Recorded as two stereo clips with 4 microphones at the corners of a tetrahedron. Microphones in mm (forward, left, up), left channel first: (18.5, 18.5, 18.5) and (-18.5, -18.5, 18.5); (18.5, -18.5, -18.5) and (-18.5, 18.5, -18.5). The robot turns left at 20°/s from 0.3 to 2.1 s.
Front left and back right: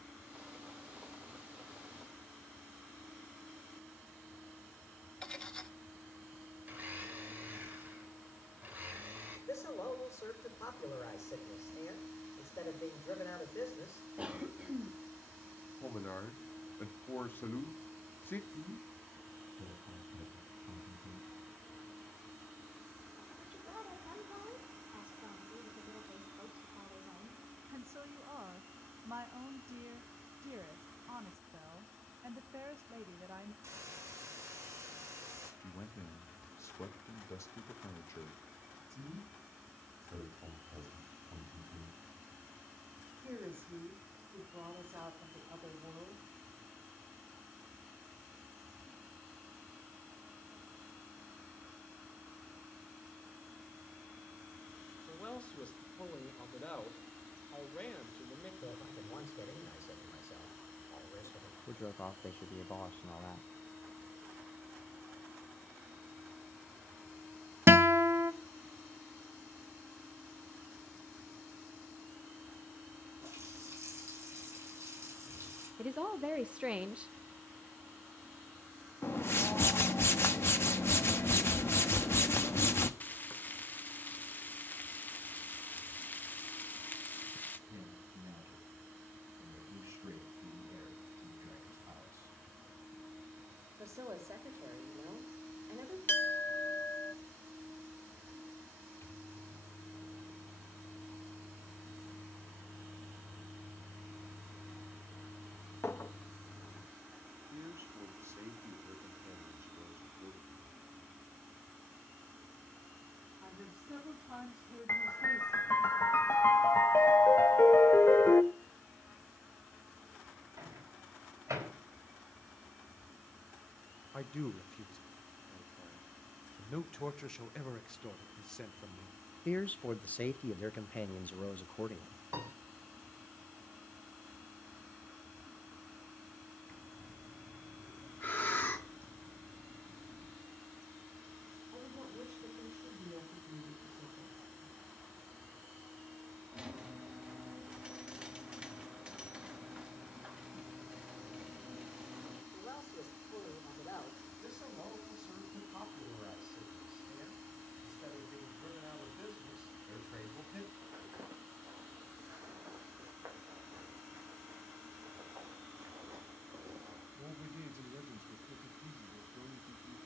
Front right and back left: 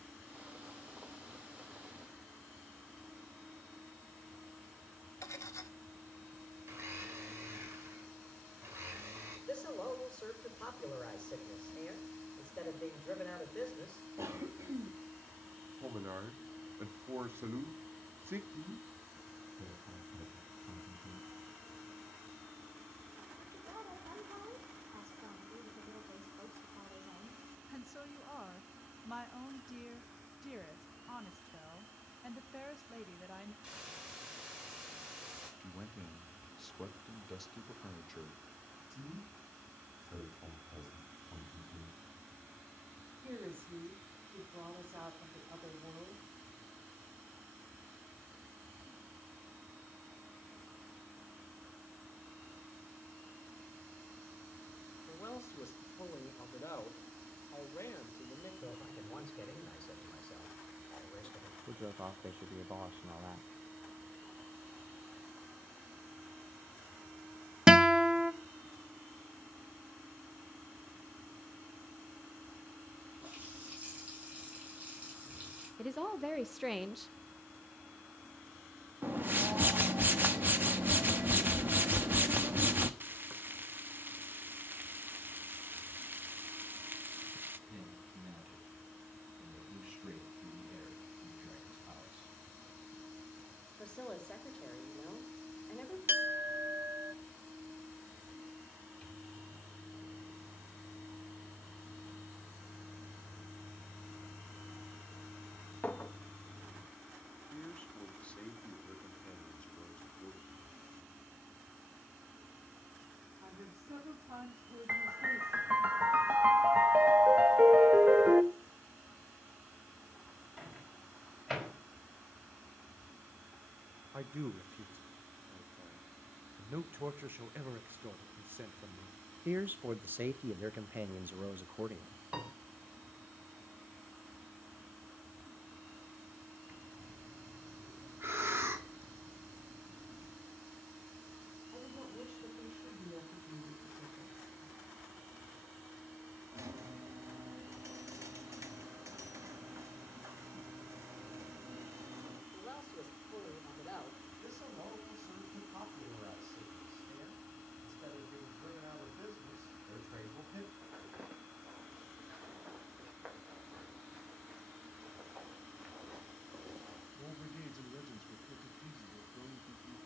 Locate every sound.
5.2 s cutlery clinking: 25° right, 1.2 m
6.7 s a blender: 170° left, 5.5 m
9.5 s a man speaking: 30° left, 4.5 m
14.2 s a cough: 160° left, 2.5 m
15.8 s a man speaking: 95° left, 1.5 m
18.5 s a man speaking: 135° right, 7 m
23.4 s a woman speaking: 165° left, 4.5 m
27.7 s a woman speaking: 135° right, 1.1 m
33.6 s a hiss: 150° right, 5.5 m
35.6 s a man speaking: 40° left, 1.3 m
38.9 s a man speaking: 145° right, 5 m
43.2 s a woman speaking: straight behind, 4.5 m
55.1 s a man speaking: 15° right, 1.7 m
58.6 s a man speaking: 25° left, 4 m
61.7 s a man speaking: 95° left, 0.7 m
67.7 s a guitar: 150° right, 0.6 m
73.2 s a running tap: 160° right, 7 m
75.8 s a woman speaking: 135° right, 0.7 m
79.0 s a whoosh: 85° left, 1.1 m
83.0 s frying: 95° left, 0.6 m
87.7 s a man speaking: 155° right, 6 m
93.8 s a woman speaking: 115° right, 2.5 m
96.1 s a clink: 95° left, 1.0 m
99.0 s a microwave: 25° left, 3 m
105.8 s a clink: 10° left, 0.8 m
107.5 s a man speaking: 110° right, 1.9 m
113.4 s a woman speaking: 155° left, 2.5 m
114.9 s a piano: 80° left, 0.9 m
120.6 s a microwave: 140° right, 5 m
124.1 s a man speaking: 120° left, 1.0 m
129.4 s a man speaking: 100° left, 0.7 m
132.3 s a piano: 155° right, 3 m
136.7 s breathing: 95° left, 1.8 m
141.7 s a woman speaking: 155° right, 3 m
146.5 s a squeak: 155° left, 0.9 m
152.5 s a man speaking: 25° left, 4 m
154.4 s a man speaking: 150° left, 4.5 m
160.8 s footsteps: 160° right, 7.5 m; by 167.1 s 140° right, 4 m
167.2 s a man speaking: 120° right, 1.4 m